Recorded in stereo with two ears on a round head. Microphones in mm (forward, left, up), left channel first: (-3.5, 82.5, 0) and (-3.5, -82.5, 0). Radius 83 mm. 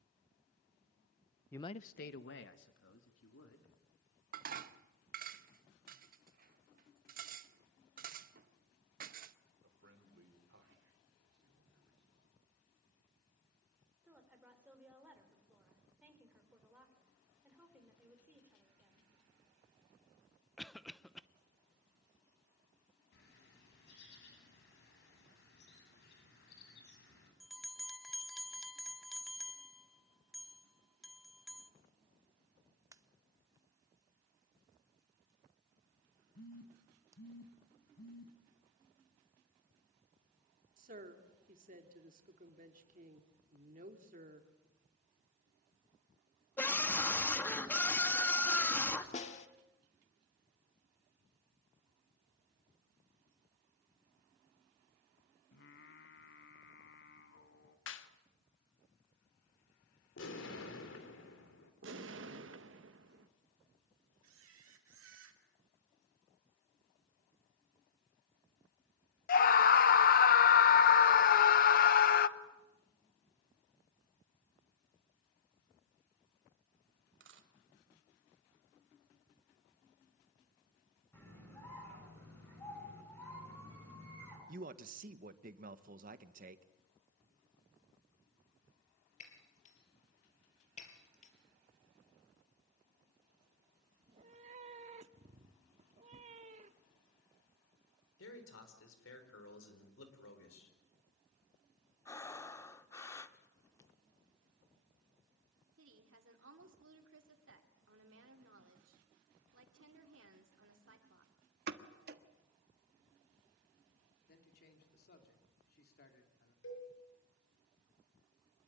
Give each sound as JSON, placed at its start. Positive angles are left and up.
{"t": 1.5, "sound": "a man speaking", "side_deg": 10, "distance_m": 0.5}
{"t": 4.3, "sound": "dishes clattering", "side_deg": -50, "distance_m": 0.8}
{"t": 9.6, "sound": "a man speaking", "side_deg": -65, "distance_m": 3.5}
{"t": 14.0, "sound": "a woman speaking", "side_deg": -10, "distance_m": 4.0}
{"t": 20.6, "sound": "a cough", "side_deg": 0, "distance_m": 0.7}
{"t": 23.1, "sound": "a bird", "side_deg": 60, "distance_m": 8.5}
{"t": 27.4, "sound": "a bell", "side_deg": 0, "distance_m": 1.2}
{"t": 32.9, "sound": "a pop", "side_deg": -20, "distance_m": 0.8}
{"t": 36.4, "sound": "a phone buzzing", "side_deg": 55, "distance_m": 3.0}
{"t": 40.8, "sound": "a woman speaking", "side_deg": -45, "distance_m": 2.5}
{"t": 46.6, "sound": "a scream", "side_deg": 10, "distance_m": 2.0}
{"t": 49.1, "sound": "a snare drum", "side_deg": 40, "distance_m": 1.5}
{"t": 55.5, "sound": "singing", "side_deg": 65, "distance_m": 2.5}
{"t": 57.9, "sound": "a clap", "side_deg": 75, "distance_m": 1.4}
{"t": 60.2, "sound": "an explosion", "side_deg": 75, "distance_m": 3.5}
{"t": 61.8, "sound": "an explosion", "side_deg": -75, "distance_m": 1.2}
{"t": 64.2, "sound": "a camera shutter", "side_deg": -85, "distance_m": 3.0}
{"t": 69.3, "sound": "a scream", "side_deg": 50, "distance_m": 0.8}
{"t": 77.2, "sound": "a dropped coin", "side_deg": -65, "distance_m": 2.5}
{"t": 81.1, "sound": "a scream", "side_deg": 15, "distance_m": 10.0}
{"t": 84.5, "sound": "a man speaking", "side_deg": -45, "distance_m": 1.1}
{"t": 89.2, "sound": "breaking glass", "side_deg": 40, "distance_m": 3.5}
{"t": 94.0, "sound": "a cat meowing", "side_deg": -35, "distance_m": 0.8}
{"t": 98.2, "sound": "a man speaking", "side_deg": 80, "distance_m": 4.5}
{"t": 102.0, "sound": "breathing", "side_deg": 15, "distance_m": 0.8}
{"t": 105.8, "sound": "a woman speaking", "side_deg": -80, "distance_m": 3.0}
{"t": 111.7, "sound": "a pop", "side_deg": -55, "distance_m": 1.3}
{"t": 114.3, "sound": "a man speaking", "side_deg": 55, "distance_m": 3.0}
{"t": 116.6, "sound": "a cowbell", "side_deg": 85, "distance_m": 6.0}